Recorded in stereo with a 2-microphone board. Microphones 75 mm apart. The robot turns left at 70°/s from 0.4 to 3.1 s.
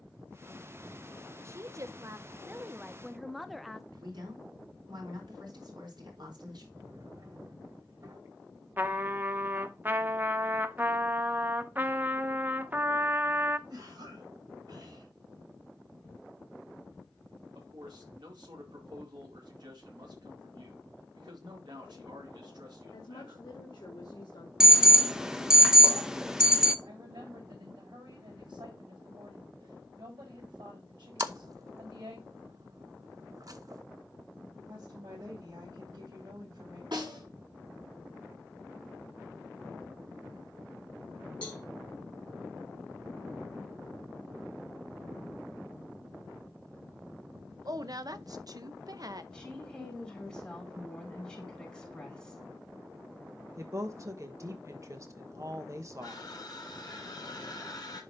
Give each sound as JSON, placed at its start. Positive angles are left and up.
{"t": 1.4, "sound": "a woman speaking", "azimuth_deg": -65, "distance_m": 0.6}
{"t": 3.9, "sound": "a woman speaking", "side_deg": -75, "distance_m": 4.0}
{"t": 6.8, "sound": "a drawer", "side_deg": -55, "distance_m": 2.0}
{"t": 8.8, "sound": "a trumpet", "side_deg": -25, "distance_m": 0.6}
{"t": 13.7, "sound": "a cough", "side_deg": -60, "distance_m": 6.5}
{"t": 17.6, "sound": "a man speaking", "side_deg": -75, "distance_m": 2.5}
{"t": 22.9, "sound": "a woman speaking", "side_deg": 80, "distance_m": 0.9}
{"t": 24.6, "sound": "an alarm", "side_deg": -10, "distance_m": 0.6}
{"t": 26.9, "sound": "a woman speaking", "side_deg": -80, "distance_m": 7.0}
{"t": 31.2, "sound": "a splash", "side_deg": -55, "distance_m": 0.7}
{"t": 34.7, "sound": "a woman speaking", "side_deg": -70, "distance_m": 5.5}
{"t": 36.9, "sound": "a snare drum", "side_deg": -75, "distance_m": 4.0}
{"t": 41.4, "sound": "a cowbell", "side_deg": 15, "distance_m": 2.0}
{"t": 47.6, "sound": "a woman speaking", "side_deg": -55, "distance_m": 0.6}
{"t": 49.3, "sound": "a woman speaking", "side_deg": 15, "distance_m": 3.5}
{"t": 53.6, "sound": "a woman speaking", "side_deg": -45, "distance_m": 1.1}
{"t": 56.0, "sound": "crushing", "side_deg": 65, "distance_m": 3.0}